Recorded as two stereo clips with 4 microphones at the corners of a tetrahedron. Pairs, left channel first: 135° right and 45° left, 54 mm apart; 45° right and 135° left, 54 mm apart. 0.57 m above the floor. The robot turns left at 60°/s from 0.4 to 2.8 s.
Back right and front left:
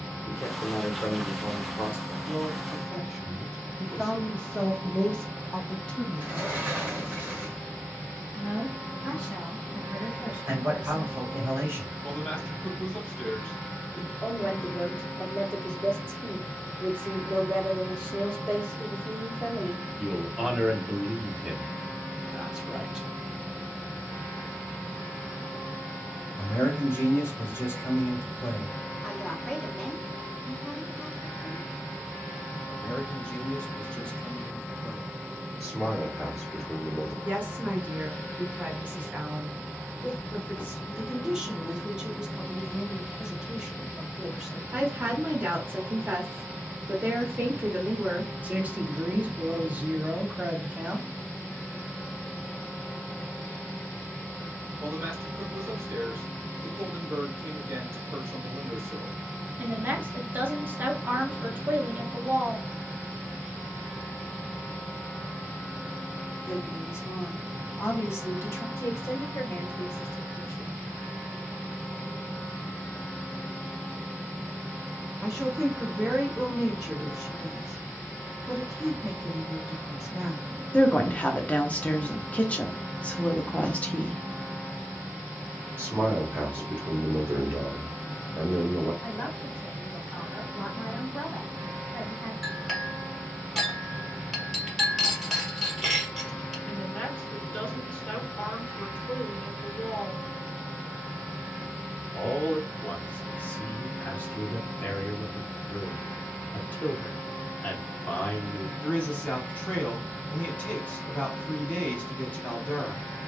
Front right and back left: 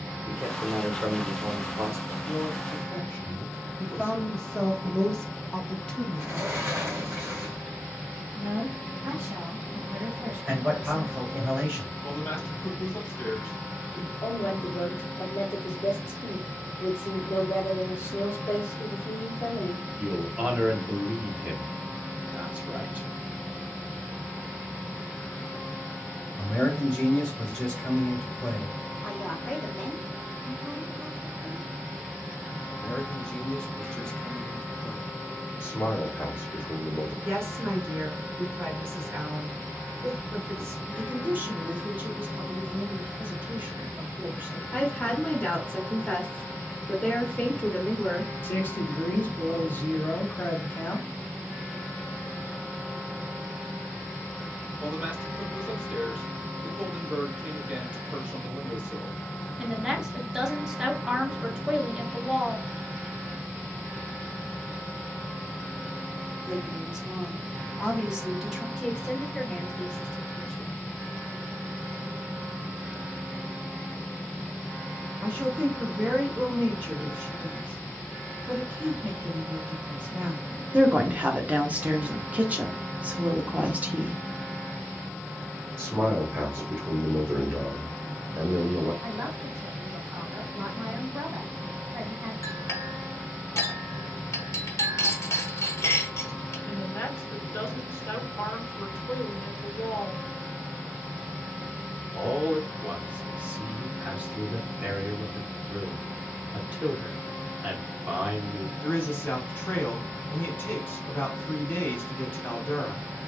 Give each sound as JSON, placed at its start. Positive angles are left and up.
{"t": 0.2, "sound": "a man speaking", "azimuth_deg": -150, "distance_m": 1.2}
{"t": 2.3, "sound": "a man speaking", "azimuth_deg": -10, "distance_m": 0.9}
{"t": 3.8, "sound": "a woman speaking", "azimuth_deg": -95, "distance_m": 1.0}
{"t": 6.1, "sound": "a sliding door", "azimuth_deg": 100, "distance_m": 1.7}
{"t": 8.3, "sound": "a woman speaking", "azimuth_deg": 120, "distance_m": 1.3}
{"t": 10.4, "sound": "a man speaking", "azimuth_deg": 80, "distance_m": 1.8}
{"t": 12.0, "sound": "a man speaking", "azimuth_deg": -65, "distance_m": 1.4}
{"t": 14.2, "sound": "a woman speaking", "azimuth_deg": -55, "distance_m": 1.1}
{"t": 20.0, "sound": "a man speaking", "azimuth_deg": 110, "distance_m": 0.9}
{"t": 26.4, "sound": "a man speaking", "azimuth_deg": -120, "distance_m": 1.6}
{"t": 29.0, "sound": "a woman speaking", "azimuth_deg": -65, "distance_m": 1.3}
{"t": 32.7, "sound": "a man speaking", "azimuth_deg": -90, "distance_m": 0.6}
{"t": 35.6, "sound": "a man speaking", "azimuth_deg": -55, "distance_m": 1.5}
{"t": 37.2, "sound": "a woman speaking", "azimuth_deg": 105, "distance_m": 1.5}
{"t": 40.9, "sound": "a woman speaking", "azimuth_deg": 115, "distance_m": 1.0}
{"t": 44.7, "sound": "a woman speaking", "azimuth_deg": 15, "distance_m": 1.0}
{"t": 48.4, "sound": "a man speaking", "azimuth_deg": -10, "distance_m": 1.1}
{"t": 54.8, "sound": "a man speaking", "azimuth_deg": 75, "distance_m": 1.6}
{"t": 59.6, "sound": "a woman speaking", "azimuth_deg": 65, "distance_m": 0.8}
{"t": 66.5, "sound": "a woman speaking", "azimuth_deg": -145, "distance_m": 1.3}
{"t": 68.8, "sound": "a woman speaking", "azimuth_deg": -115, "distance_m": 1.2}
{"t": 75.2, "sound": "a woman speaking", "azimuth_deg": 115, "distance_m": 1.4}
{"t": 80.7, "sound": "a woman speaking", "azimuth_deg": 180, "distance_m": 0.7}
{"t": 85.8, "sound": "a man speaking", "azimuth_deg": 100, "distance_m": 1.6}
{"t": 89.0, "sound": "a man speaking", "azimuth_deg": 165, "distance_m": 1.3}
{"t": 92.4, "sound": "a clink", "azimuth_deg": -45, "distance_m": 1.1}
{"t": 96.7, "sound": "a woman speaking", "azimuth_deg": -70, "distance_m": 1.2}
{"t": 102.1, "sound": "a man speaking", "azimuth_deg": -170, "distance_m": 1.1}
{"t": 108.8, "sound": "a man speaking", "azimuth_deg": -80, "distance_m": 1.0}